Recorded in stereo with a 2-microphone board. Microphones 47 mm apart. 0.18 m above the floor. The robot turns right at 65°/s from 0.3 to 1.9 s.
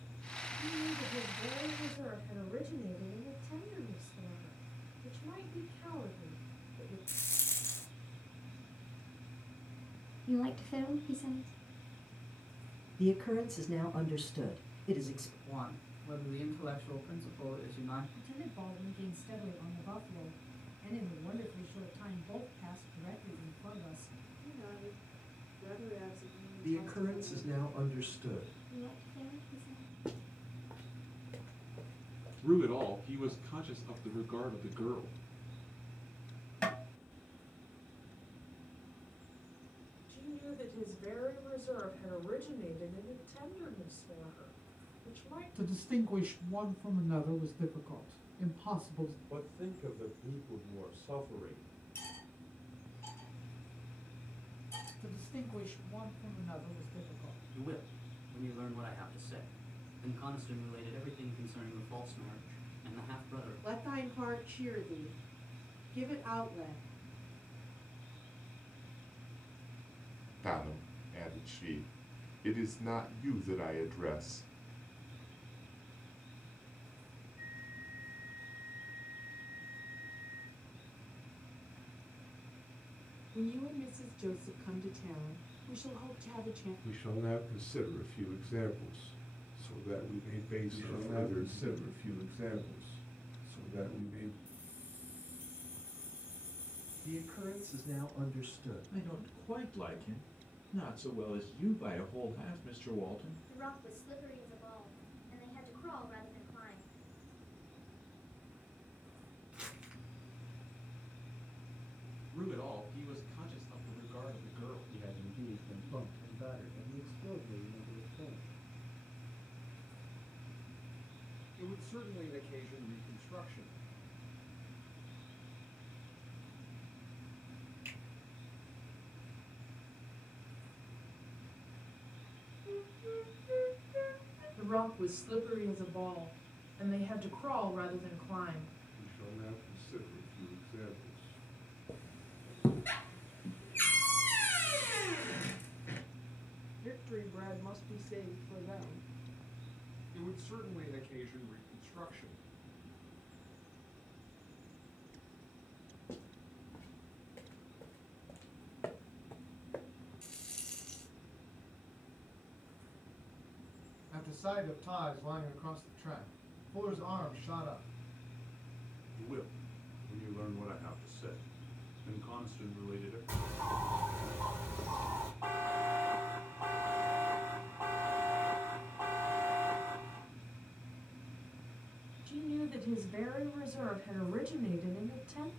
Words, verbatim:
His very reserve had originated in a tenderness for her, which might be cowardly, but which... You like to fiddle, he says. The occurrence is now understood. It is exp- One, whether the intellectual principle is united. Lieutenant Baldwin gained steadily on the buffalo, and in a wonderfully short time both passed directly in front of us. He nodded, rather absently. The occurrence is now understood. You like to fiddle, he says. Through it all, he was conscious of the regard of the girl. She knew that his very reserve had originated in a tenderness for her, which might... To distinguish one from another was difficult, impossible. But think of the people who are suffering. To distinguish one from another was difficult. You will, when you learn what I have to say. Then Coniston related everything concerning the false marriage and the half-brother. Let thine heart cheer thee. Give it outlet. Madam, added she, it is not you that I address. When you and Missus Joseph come to town, we shall hope to have a chance. We shall now consider a few examples, so that we may base we shall now consider a few examples, so that we may... The occurrence is now understood. I don't quite like him. Not so well as you by a whole half, Mister Walton. The rock was slippery as a ball, and they had to crawl rather than climb. Through it all, he was conscious of the regard of the girl. He had indeed been bumped and battered, and the explosion never returned. It would certainly occasion reconstruction. The rock was slippery as a ball, and they had to crawl rather than climb. We shall now consider a few examples. Victory bread must be saved for them. It would certainly occasion reconstruction. At the sight of ties lying across the track, Fuller's arm shot up. You will, when you learn what I have to say. Then Coniston related it. She knew that his very reserve had originated in a tent.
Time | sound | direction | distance
0.6 | a woman speaking | centre (ahead or behind) | 1.4 m
7.1 | a rattle | 65° left (ahead or behind) | 0.5 m
10.3 | a woman speaking | 20° left (ahead or behind) | 1.1 m
13.0 | a man speaking | 5° left (ahead or behind) | 1.1 m
15.4 | a man speaking | 45° left (ahead or behind) | 1.8 m
18.1 | a woman speaking | 35° right (ahead or behind) | 1.4 m
24.4 | a woman speaking | 50° right (ahead or behind) | 1.9 m
26.6 | a man speaking | 55° right (ahead or behind) | 2.5 m
28.7 | a woman speaking | 30° left (ahead or behind) | 2 m
30.1 | footsteps | 20° right (ahead or behind) | 0.9 m
32.4 | a man speaking | 40° right (ahead or behind) | 2.5 m
36.6 | tapping | 20° left (ahead or behind) | 1.7 m
40.1 | a woman speaking | 45° left (ahead or behind) | 1.9 m
45.5 | a man speaking | 35° right (ahead or behind) | 1.2 m
49.3 | a man speaking | 65° right (ahead or behind) | 2.5 m
52.0 | cutlery clinking | 70° left (ahead or behind) | 2.0 m
55.0 | a man speaking | 35° left (ahead or behind) | 1.8 m
57.5 | a man speaking | 40° right (ahead or behind) | 2 m
63.6 | a woman speaking | 45° right (ahead or behind) | 2 m
70.4 | a man speaking | 5° left (ahead or behind) | 1.0 m
77.4 | a flute | 70° right (ahead or behind) | 2.5 m
83.3 | a woman speaking | 25° right (ahead or behind) | 1.4 m
86.8 | a man speaking | 20° left (ahead or behind) | 1.3 m
90.7 | a man speaking | 55° right (ahead or behind) | 3 m
94.5 | keys jangling | 70° right (ahead or behind) | 2.5 m
97.0 | a man speaking | 60° right (ahead or behind) | 3 m
98.9 | a man speaking | 25° left (ahead or behind) | 1.2 m
103.5 | a woman speaking | 50° left (ahead or behind) | 2 m
109.5 | crumpling | 25° right (ahead or behind) | 1.6 m
112.3 | a man speaking | 20° right (ahead or behind) | 1.5 m
114.9 | a man speaking | 20° right (ahead or behind) | 1.9 m
121.6 | a man speaking | centre (ahead or behind) | 1.5 m
127.8 | a finger snap | 70° right (ahead or behind) | 3 m
132.7 | a flute | 50° right (ahead or behind) | 2.5 m
134.6 | a woman speaking | 40° right (ahead or behind) | 2 m
139.0 | a man speaking | 35° left (ahead or behind) | 1.6 m
141.9 | a squeak | 50° left (ahead or behind) | 0.7 m
146.8 | a woman speaking | 10° right (ahead or behind) | 1.1 m
150.1 | a man speaking | 20° right (ahead or behind) | 1.7 m
156.1 | footsteps | 60° left (ahead or behind) | 1.9 m
160.2 | a rattle | 15° left (ahead or behind) | 0.9 m
164.1 | a man speaking | 35° right (ahead or behind) | 2 m
169.2 | a man speaking | 40° right (ahead or behind) | 1.8 m
173.3 | a bird | 70° right (ahead or behind) | 2 m
175.4 | a buzzer | 65° right (ahead or behind) | 1.2 m
182.3 | a woman speaking | 25° right (ahead or behind) | 1.1 m